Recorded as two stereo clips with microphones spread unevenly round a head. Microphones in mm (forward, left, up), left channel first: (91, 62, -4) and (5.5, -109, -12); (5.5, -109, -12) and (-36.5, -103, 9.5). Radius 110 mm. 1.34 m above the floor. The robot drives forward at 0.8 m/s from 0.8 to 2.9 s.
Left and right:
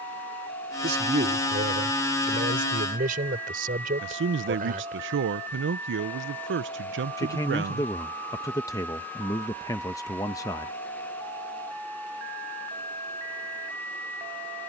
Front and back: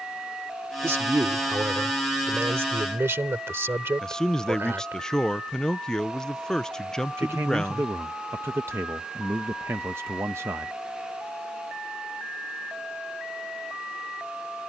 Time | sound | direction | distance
0.8 | a man speaking | 170° right | ?
4.0 | a man speaking | 85° right | ?
7.2 | a man speaking | 140° left | ?